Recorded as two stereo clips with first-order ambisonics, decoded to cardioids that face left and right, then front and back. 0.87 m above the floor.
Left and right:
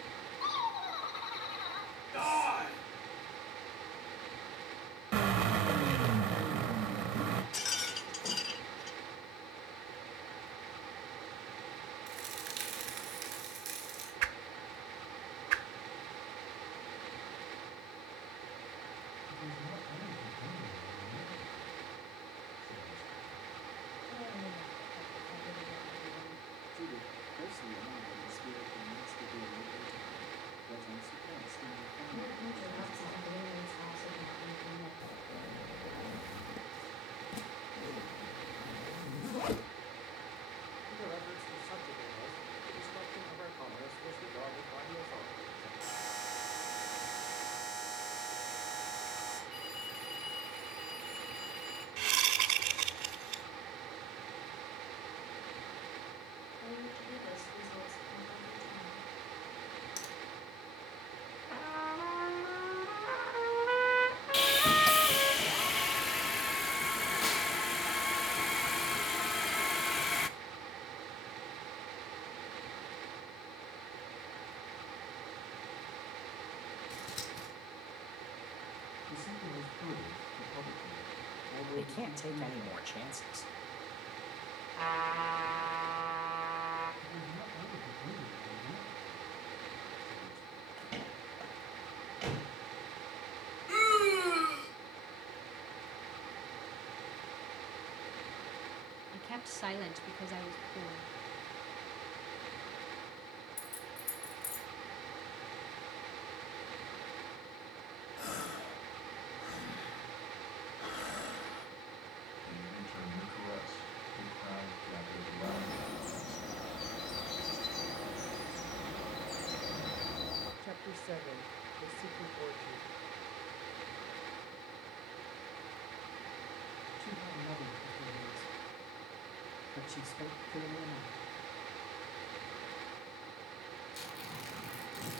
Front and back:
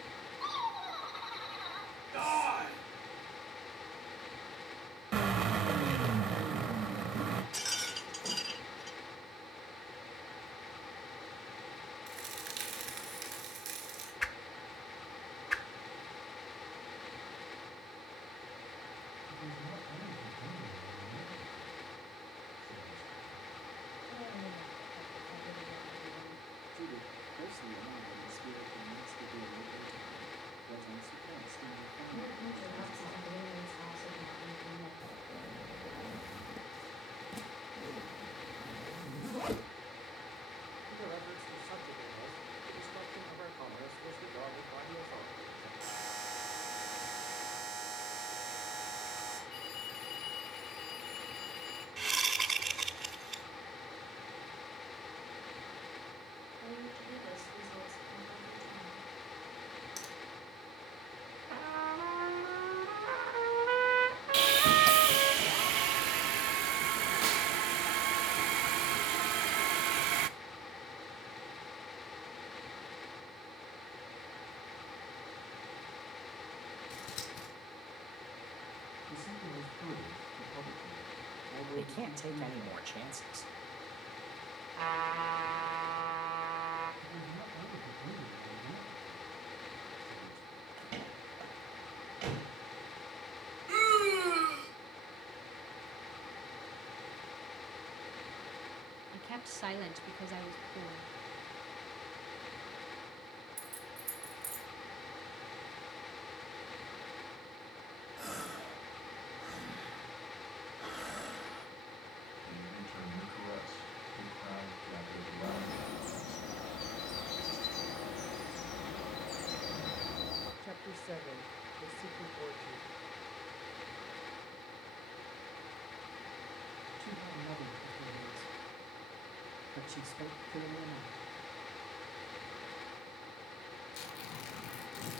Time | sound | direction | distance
0.4 | laughter | 85° left | 1.5 m
2.1 | a shout | 160° left | 5.5 m
5.1 | a drill | 125° right | 1.1 m
7.5 | a rattle | 95° left | 0.5 m
12.1 | a crack | 135° right | 2.5 m
14.2 | a whoosh | 85° right | 0.6 m
19.3 | a man speaking | 115° left | 4.5 m
24.1 | a woman speaking | 40° left | 3.5 m
26.7 | a man speaking | straight behind | 1.8 m
32.1 | a woman speaking | 70° left | 3.5 m
35.0 | a zipper | 90° left | 1.3 m
40.9 | a man speaking | 175° left | 2.5 m
45.8 | a buzzer | 175° right | 3.5 m
49.5 | a phone ringing | 40° left | 1.2 m
52.0 | a whoosh | 110° right | 0.8 m
56.6 | a woman speaking | 125° left | 4.5 m
60.0 | a finger snap | 105° left | 2.0 m
61.5 | a trumpet | straight behind | 1.0 m
64.3 | sawing | 160° left | 0.6 m
76.9 | scissors | 40° left | 6 m
79.1 | a man speaking | 105° left | 4 m
81.8 | a man speaking | 155° left | 1.0 m
84.8 | a trumpet | 150° right | 5.5 m
87.0 | a man speaking | 145° right | 6.5 m
90.8 | a door slam | 155° right | 4 m
93.7 | a scream | straight behind | 6 m
99.1 | a woman speaking | 145° right | 0.8 m
103.6 | keys jangling | 125° left | 1.4 m
108.2 | a gasp | 100° left | 1.2 m
112.4 | a man speaking | 50° left | 5.5 m
115.4 | a bird | 25° left | 5.5 m
120.6 | a woman speaking | 90° right | 0.6 m
127.0 | a man speaking | 160° left | 1.9 m
133.9 | tearing paper | 30° left | 3 m